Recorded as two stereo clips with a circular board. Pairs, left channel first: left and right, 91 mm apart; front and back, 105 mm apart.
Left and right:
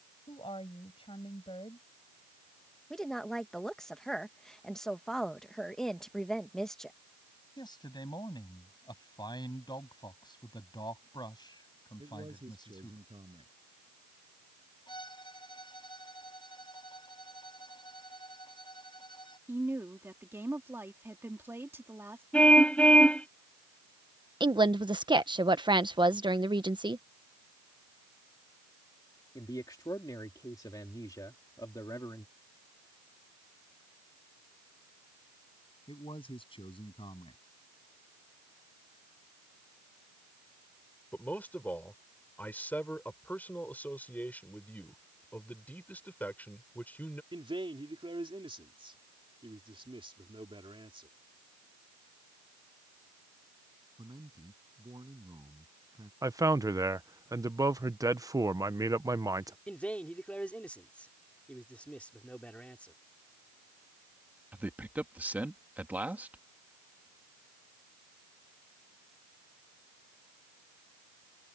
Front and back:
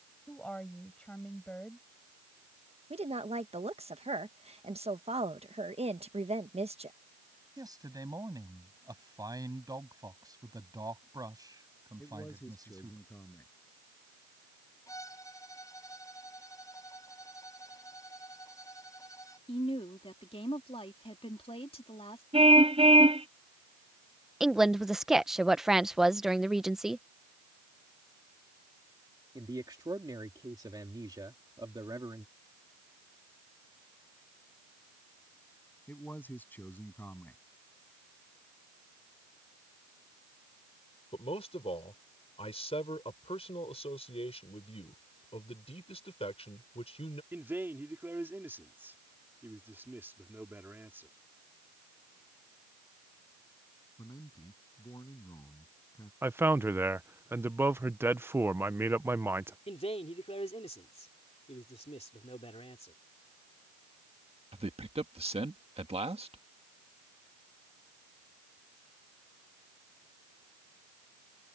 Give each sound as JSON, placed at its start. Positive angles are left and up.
{"t": 0.3, "sound": "a woman speaking", "azimuth_deg": 80}
{"t": 2.9, "sound": "a woman speaking", "azimuth_deg": 175}
{"t": 7.6, "sound": "a man speaking", "azimuth_deg": 130}
{"t": 12.0, "sound": "a man speaking", "azimuth_deg": -65}
{"t": 14.9, "sound": "a violin", "azimuth_deg": 60}
{"t": 19.5, "sound": "a woman speaking", "azimuth_deg": -25}
{"t": 22.3, "sound": "a car horn", "azimuth_deg": 165}
{"t": 24.4, "sound": "a woman speaking", "azimuth_deg": -95}
{"t": 29.4, "sound": "a man speaking", "azimuth_deg": 135}
{"t": 35.9, "sound": "a man speaking", "azimuth_deg": 75}
{"t": 41.1, "sound": "a man speaking", "azimuth_deg": 20}
{"t": 47.3, "sound": "a man speaking", "azimuth_deg": -110}
{"t": 54.0, "sound": "a man speaking", "azimuth_deg": -50}
{"t": 56.2, "sound": "a man speaking", "azimuth_deg": -120}
{"t": 59.7, "sound": "a man speaking", "azimuth_deg": 15}
{"t": 64.5, "sound": "a man speaking", "azimuth_deg": -160}